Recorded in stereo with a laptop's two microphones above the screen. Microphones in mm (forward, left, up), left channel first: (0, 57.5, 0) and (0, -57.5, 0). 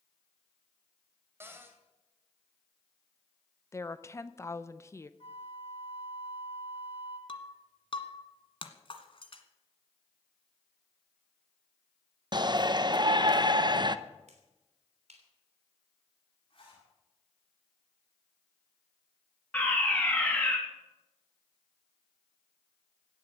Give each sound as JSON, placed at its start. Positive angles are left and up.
{"t": 1.4, "sound": "a cupboard door", "side_deg": -20, "distance_m": 3.0}
{"t": 3.7, "sound": "a woman speaking", "side_deg": 25, "distance_m": 0.6}
{"t": 5.2, "sound": "a flute", "side_deg": 50, "distance_m": 2.0}
{"t": 7.3, "sound": "breaking glass", "side_deg": 50, "distance_m": 1.4}
{"t": 12.3, "sound": "a shout", "side_deg": -40, "distance_m": 0.7}
{"t": 14.3, "sound": "a finger snap", "side_deg": -70, "distance_m": 3.0}
{"t": 16.5, "sound": "a zipper", "side_deg": 45, "distance_m": 8.0}
{"t": 19.5, "sound": "a fire alarm", "side_deg": 10, "distance_m": 3.0}